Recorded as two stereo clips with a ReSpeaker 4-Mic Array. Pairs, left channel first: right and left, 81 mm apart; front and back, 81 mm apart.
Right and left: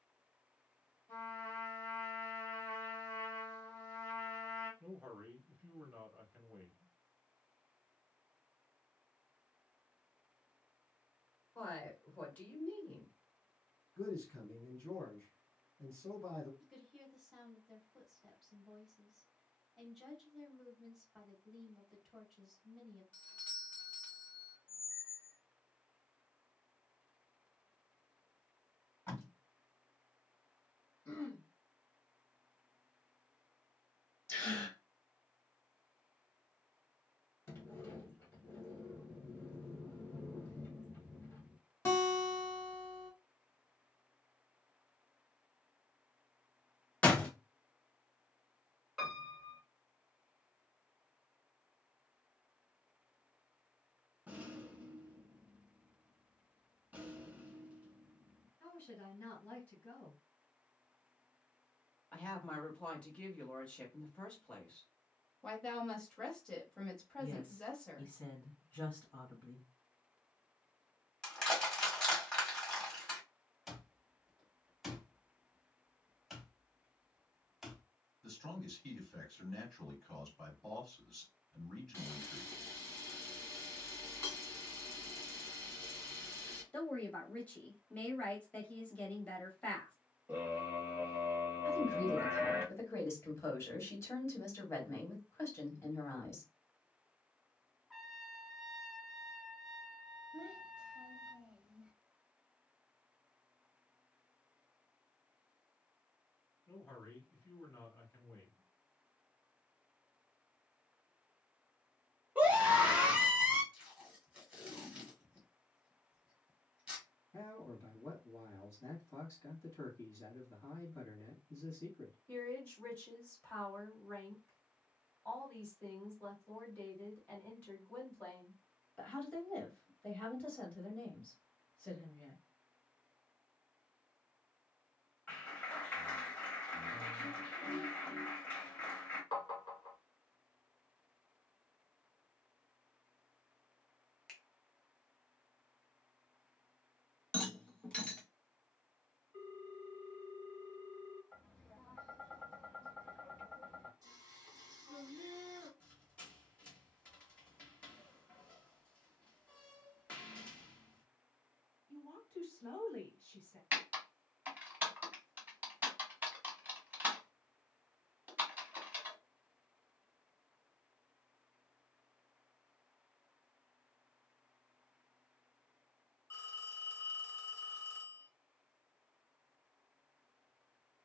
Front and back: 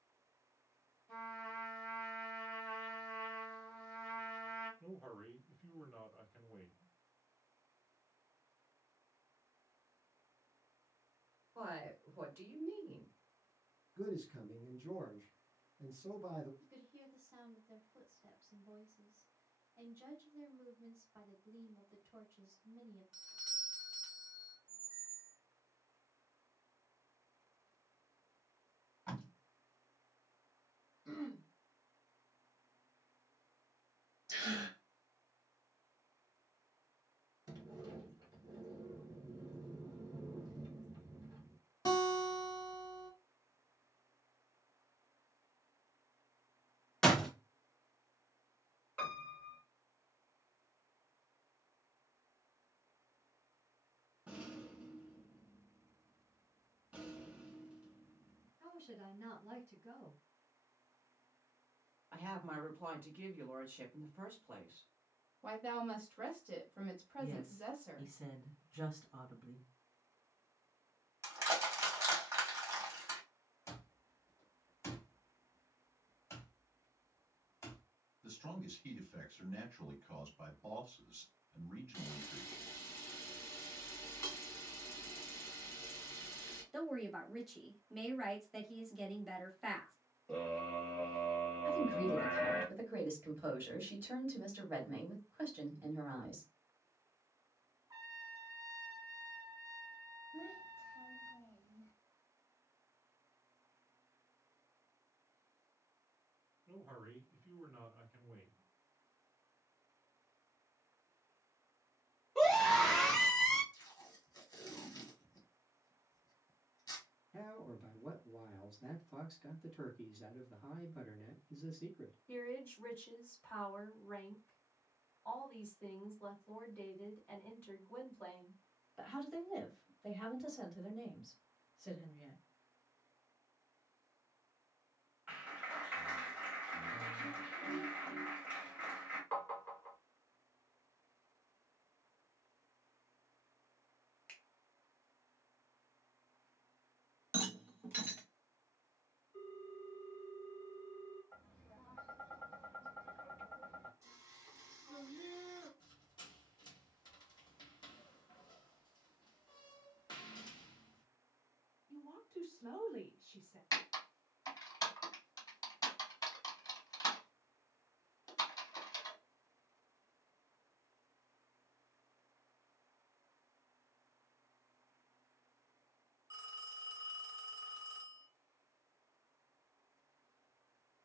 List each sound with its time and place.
1.1 s a trumpet: 60° right, 1.2 m
4.8 s a man speaking: 70° left, 0.9 m
11.6 s a woman speaking: 145° right, 1.4 m
14.0 s a man speaking: 160° right, 1.7 m
16.6 s a woman speaking: 175° left, 1.1 m
23.1 s a doorbell: 125° right, 1.5 m
24.7 s a squeak: 155° right, 0.8 m
29.1 s tape being pulled: 60° right, 1.7 m
31.1 s throat clearing: 100° right, 1.6 m
34.3 s a gasp: 145° right, 1.3 m
37.5 s a sliding door: 150° right, 1.2 m
41.9 s a guitar: 35° right, 1.0 m
47.0 s a door slam: 70° right, 0.7 m
49.0 s a piano: 10° left, 1.6 m
54.3 s a rattle: 130° left, 0.5 m
58.6 s a woman speaking: 150° right, 1.9 m
62.1 s a woman speaking: 150° right, 1.0 m
65.4 s a woman speaking: 155° right, 0.9 m
67.2 s a woman speaking: 140° right, 1.8 m
71.2 s crushing: 165° right, 1.1 m
73.7 s an alarm clock: 5° left, 0.9 m
78.2 s a man speaking: 165° right, 1.8 m
81.9 s a camera shutter: 40° right, 1.5 m
86.7 s a woman speaking: 100° right, 0.9 m
90.3 s a scream: 60° left, 1.3 m
91.7 s a woman speaking: 130° right, 1.2 m
97.9 s a trumpet: straight behind, 0.6 m
100.3 s a child speaking: 15° left, 0.6 m
106.7 s a man speaking: 135° right, 1.1 m
112.3 s a scream: 75° left, 1.1 m
113.7 s tape being pulled: 15° left, 1.2 m
117.3 s a man speaking: 100° right, 1.6 m
122.3 s a woman speaking: 35° right, 1.6 m
129.0 s a woman speaking: 100° right, 1.2 m
135.3 s a clap: 130° right, 1.1 m
139.3 s tapping: 65° right, 0.9 m
144.3 s a finger snap: 20° right, 0.7 m
147.3 s a rattle: 150° right, 0.7 m
149.3 s a ringtone: 15° right, 1.3 m
151.3 s tapping: 40° right, 1.0 m
154.0 s singing: 130° left, 0.7 m
155.8 s a squeak: 15° right, 0.7 m
161.9 s a woman speaking: 150° right, 1.6 m
163.7 s typing on a keyboard: 25° left, 0.7 m
176.3 s a phone ringing: 140° right, 1.4 m